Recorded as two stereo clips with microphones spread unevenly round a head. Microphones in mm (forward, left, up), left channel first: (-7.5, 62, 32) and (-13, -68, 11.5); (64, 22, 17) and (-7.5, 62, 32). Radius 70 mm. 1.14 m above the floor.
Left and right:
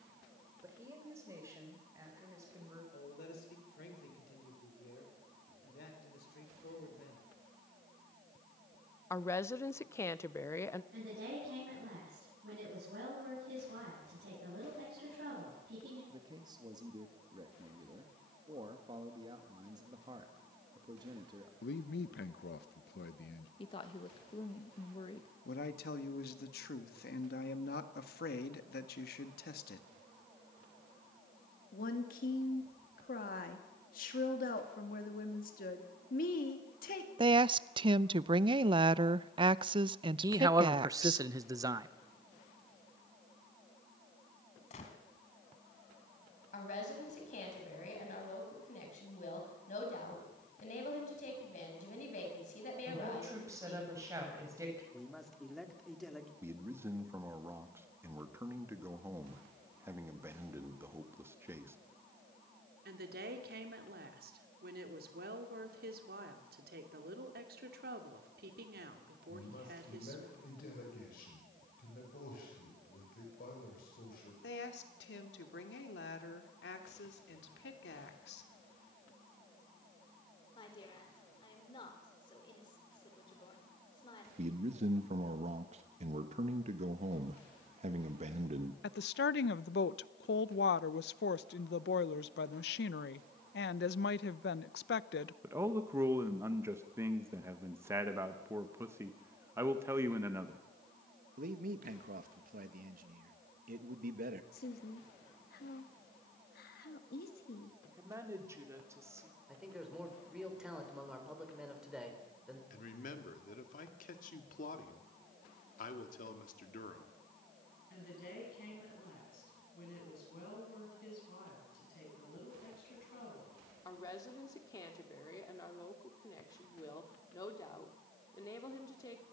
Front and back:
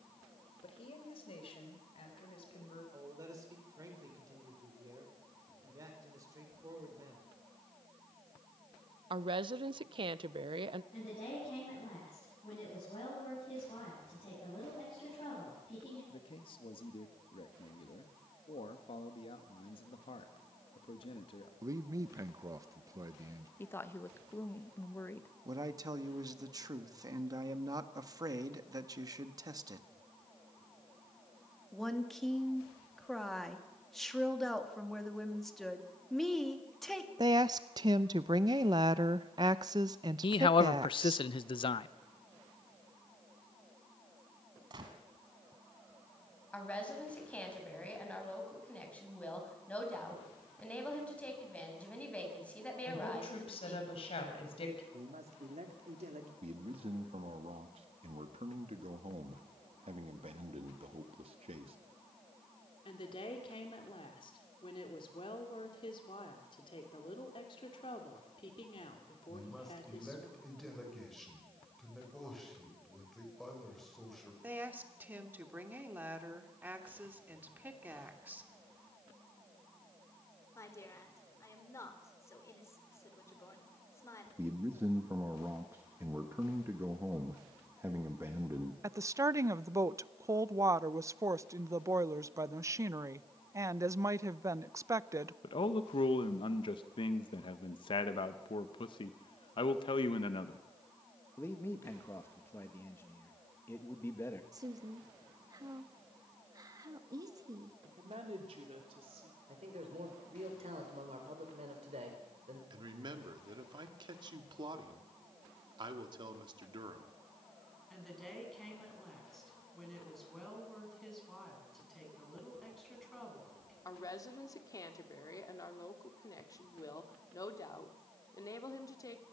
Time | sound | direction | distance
0.6 | a woman speaking | 20° right | 4 m
2.9 | a man speaking | 105° left | 4 m
9.1 | a woman speaking | 160° left | 0.7 m
10.9 | a woman speaking | 80° right | 9 m
16.1 | a man speaking | 35° right | 1.9 m
21.6 | a man speaking | 100° left | 0.9 m
23.6 | a woman speaking | 30° left | 1.6 m
25.4 | a man speaking | 105° left | 1.6 m
31.7 | a woman speaking | 55° left | 3 m
37.2 | a woman speaking | 150° right | 0.6 m
40.2 | a man speaking | 30° right | 0.7 m
44.7 | a gunshot | 125° left | 3 m
46.5 | a woman speaking | 45° left | 7 m
52.9 | a woman speaking | 20° right | 6.5 m
54.9 | a man speaking | 175° left | 2.5 m
56.4 | a man speaking | 165° right | 1.7 m
62.9 | a woman speaking | 80° right | 2.5 m
69.3 | a man speaking | 60° left | 7 m
74.4 | a woman speaking | 85° left | 2.5 m
80.5 | a woman speaking | 25° left | 4.5 m
84.4 | a man speaking | 135° right | 1.0 m
88.8 | a woman speaking | 95° left | 0.6 m
95.4 | a man speaking | 25° right | 1.3 m
101.4 | a man speaking | 95° right | 1.7 m
104.5 | a woman speaking | 105° left | 2 m
107.8 | a woman speaking | 165° right | 3.5 m
109.5 | a man speaking | straight behind | 5 m
112.7 | a man speaking | 120° left | 2 m
117.9 | a woman speaking | 60° left | 9 m
123.8 | a woman speaking | 20° left | 2.5 m